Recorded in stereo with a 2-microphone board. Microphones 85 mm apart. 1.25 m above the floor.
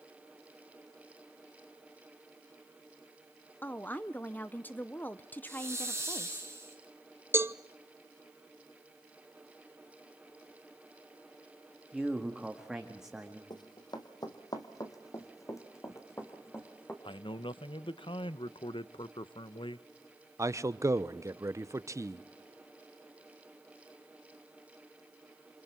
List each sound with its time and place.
3.6 s a woman speaking: 20° left (ahead or behind), 0.7 m
5.4 s a hiss: 30° right (ahead or behind), 4 m
7.3 s a cowbell: 25° right (ahead or behind), 0.6 m
11.9 s a man speaking: 5° right (ahead or behind), 1.8 m
13.5 s running footsteps: 55° left (ahead or behind), 2 m; by 16.9 s 25° left (ahead or behind), 4 m
17.1 s a man speaking: 70° left (ahead or behind), 0.6 m
20.4 s a man speaking: 35° right (ahead or behind), 0.9 m